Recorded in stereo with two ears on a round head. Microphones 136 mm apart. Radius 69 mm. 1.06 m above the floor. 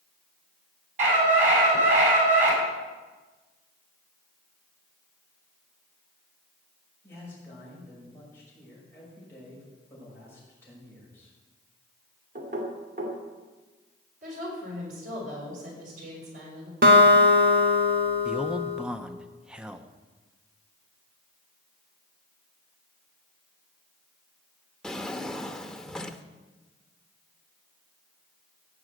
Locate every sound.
1.0 s a scream: 55° right (ahead or behind), 8 m
7.0 s a man speaking: 15° left (ahead or behind), 6 m
12.3 s knocking: 55° right (ahead or behind), 2.5 m
14.2 s a woman speaking: 60° right (ahead or behind), 5 m
16.8 s a guitar: 60° right (ahead or behind), 1.4 m
18.2 s a man speaking: 5° right (ahead or behind), 0.8 m
24.8 s a drawer: 5° left (ahead or behind), 0.8 m